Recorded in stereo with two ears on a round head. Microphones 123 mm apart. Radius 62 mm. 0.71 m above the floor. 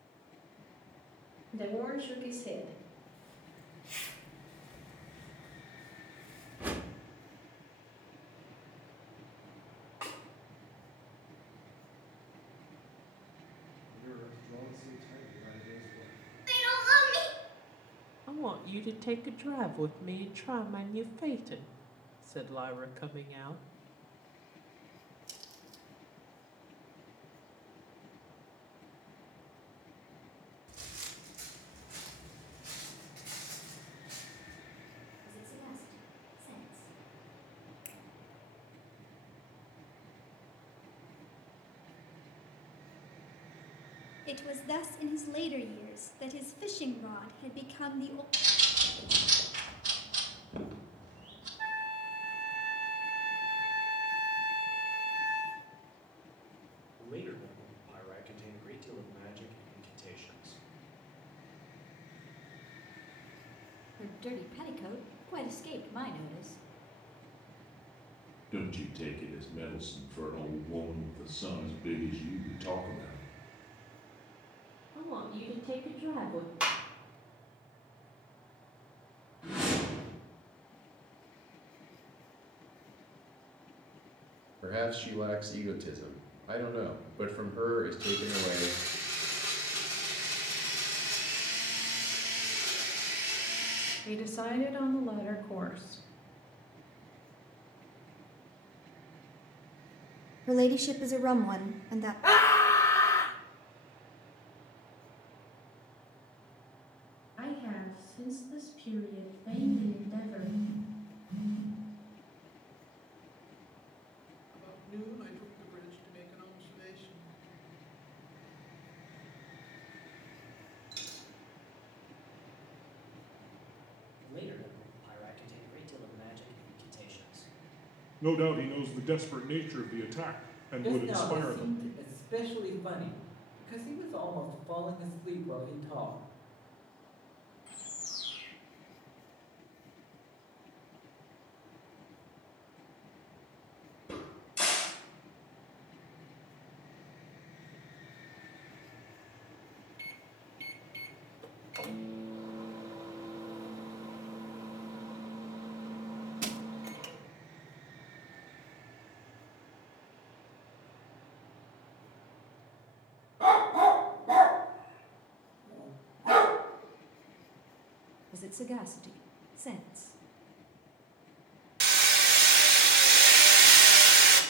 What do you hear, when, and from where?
1.5 s a woman speaking: 15° right (ahead or behind), 4 m; by 2.8 s 10° right (ahead or behind), 3.5 m
3.1 s a zipper: 10° left (ahead or behind), 4 m
6.6 s a whoosh: 15° right (ahead or behind), 0.5 m
10.0 s a snare drum: 15° right (ahead or behind), 2 m
13.9 s a man speaking: 60° right (ahead or behind), 1.3 m
16.5 s crying: 85° right, 3 m
18.3 s a woman speaking: 20° right (ahead or behind), 0.6 m
25.3 s a crack: 25° right (ahead or behind), 0.9 m
30.7 s footsteps: 65° right (ahead or behind), 1.6 m; by 34.6 s 80° right, 6 m
35.2 s a woman speaking: 40° right (ahead or behind), 4 m
37.9 s a finger snap: 35° left (ahead or behind), 1.0 m
44.2 s a woman speaking: 45° left (ahead or behind), 0.8 m
48.3 s a bird: 55° right (ahead or behind), 1.7 m
51.6 s a flute: 40° right (ahead or behind), 0.9 m
57.0 s a man speaking: 10° right (ahead or behind), 2.5 m
64.0 s a woman speaking: 10° left (ahead or behind), 0.9 m
68.5 s a man speaking: 10° left (ahead or behind), 3.5 m
75.0 s a woman speaking: 35° right (ahead or behind), 2 m
76.6 s a gunshot: 5° right (ahead or behind), 1.5 m
79.4 s a whoosh: 5° right (ahead or behind), 3 m
84.6 s a man speaking: 40° right (ahead or behind), 1.1 m
88.0 s a blender: 20° right (ahead or behind), 3.5 m
94.0 s a woman speaking: 15° left (ahead or behind), 1.2 m
100.5 s a woman speaking: 20° right (ahead or behind), 0.6 m
102.2 s a scream: 20° left (ahead or behind), 0.7 m
107.4 s a woman speaking: centre (ahead or behind), 3.5 m
109.5 s a phone buzzing: 35° right (ahead or behind), 2.5 m
114.5 s a man speaking: 5° left (ahead or behind), 1.8 m
120.9 s a dropped coin: 75° right (ahead or behind), 2.5 m
124.2 s a man speaking: 40° right (ahead or behind), 2.5 m
128.2 s a man speaking: 15° right (ahead or behind), 0.8 m
130.8 s a man speaking: 45° right (ahead or behind), 4 m
137.7 s a bird: 30° left (ahead or behind), 1.1 m
144.1 s a crack: 10° left (ahead or behind), 1.6 m
150.0 s a microwave: 25° right (ahead or behind), 0.6 m
156.4 s crushing: 65° right (ahead or behind), 0.5 m
163.4 s a dog barking: 45° right (ahead or behind), 1.7 m
168.3 s a woman speaking: 15° right (ahead or behind), 0.8 m
171.8 s hammering: 85° right, 1.1 m